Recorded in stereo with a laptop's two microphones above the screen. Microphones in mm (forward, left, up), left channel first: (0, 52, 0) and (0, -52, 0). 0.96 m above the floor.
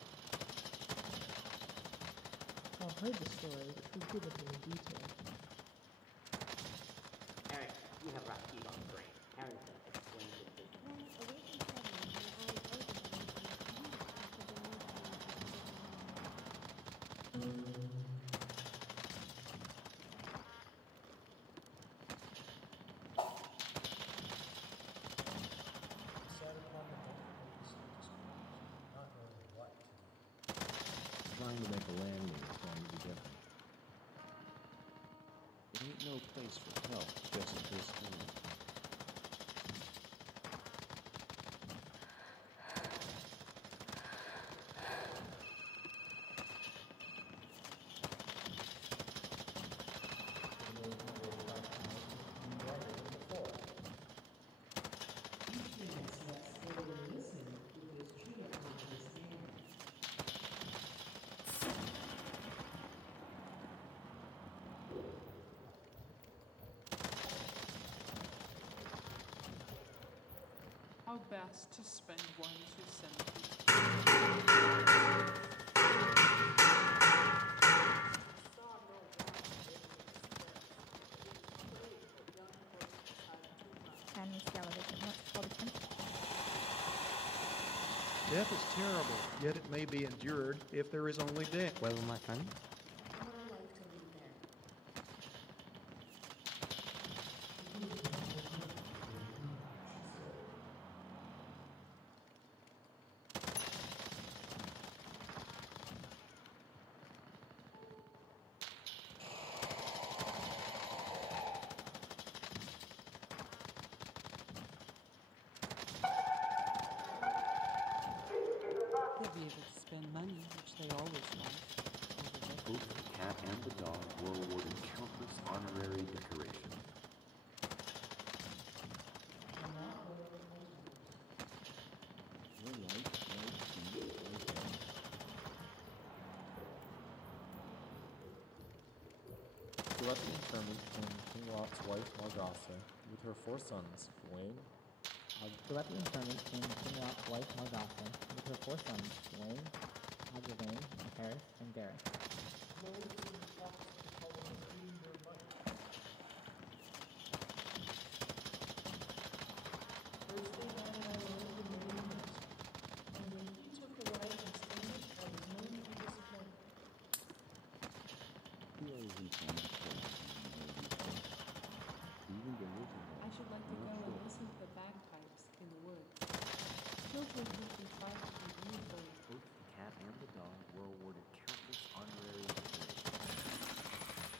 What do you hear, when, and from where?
2.7 s a woman speaking: 40° left (ahead or behind), 1.3 m
7.5 s a man speaking: 5° left (ahead or behind), 3 m
10.8 s a woman speaking: 40° right (ahead or behind), 1.5 m
17.3 s a guitar: 60° left (ahead or behind), 6.5 m
23.2 s a whoosh: 60° left (ahead or behind), 1.2 m
26.2 s a man speaking: 55° left (ahead or behind), 4.5 m
31.3 s a man speaking: 45° left (ahead or behind), 0.8 m
34.2 s a trumpet: 80° right, 3 m
35.7 s a man speaking: 70° right (ahead or behind), 0.8 m
42.0 s breathing: 15° left (ahead or behind), 8.5 m
45.4 s typing on a keyboard: 60° left (ahead or behind), 4.5 m
50.6 s a man speaking: 35° left (ahead or behind), 4 m
55.5 s a woman speaking: 85° right, 9 m
61.4 s an explosion: 20° left (ahead or behind), 1.6 m
64.6 s scissors: 40° right (ahead or behind), 4.5 m
71.1 s a woman speaking: 10° right (ahead or behind), 2.5 m
73.7 s hammering: 30° left (ahead or behind), 1.2 m
78.3 s a woman speaking: 50° left (ahead or behind), 3.5 m
84.2 s a woman speaking: 20° left (ahead or behind), 0.8 m
85.9 s a hair dryer: 80° left, 4.5 m
88.3 s a man speaking: 10° left (ahead or behind), 1.0 m
91.8 s a man speaking: 15° left (ahead or behind), 0.5 m
93.2 s a woman speaking: 10° left (ahead or behind), 6 m
97.6 s a man speaking: 20° right (ahead or behind), 9.5 m
103.6 s a bell: 35° left (ahead or behind), 1.0 m
107.7 s a piano: 85° left, 4.5 m
109.2 s sawing: 65° right (ahead or behind), 5 m
116.0 s a fire alarm: 10° left (ahead or behind), 9 m
119.2 s a woman speaking: 60° right (ahead or behind), 0.6 m
122.7 s a man speaking: 15° right (ahead or behind), 2.5 m
129.4 s a woman speaking: 60° left (ahead or behind), 6 m
132.6 s a man speaking: 60° right (ahead or behind), 1.4 m
133.9 s scissors: 5° right (ahead or behind), 7 m
140.0 s a man speaking: 60° left (ahead or behind), 1.2 m
145.7 s a man speaking: 40° left (ahead or behind), 0.8 m
152.6 s a man speaking: 50° left (ahead or behind), 5 m
155.5 s a splash: 70° right (ahead or behind), 2.5 m
160.3 s a woman speaking: 50° left (ahead or behind), 3.5 m
167.1 s a pop: 55° right (ahead or behind), 1.2 m
168.8 s a man speaking: 65° right (ahead or behind), 0.5 m
173.2 s a woman speaking: 70° left (ahead or behind), 1.9 m
179.3 s a man speaking: 10° right (ahead or behind), 1.2 m
183.2 s typing on a keyboard: 30° right (ahead or behind), 9 m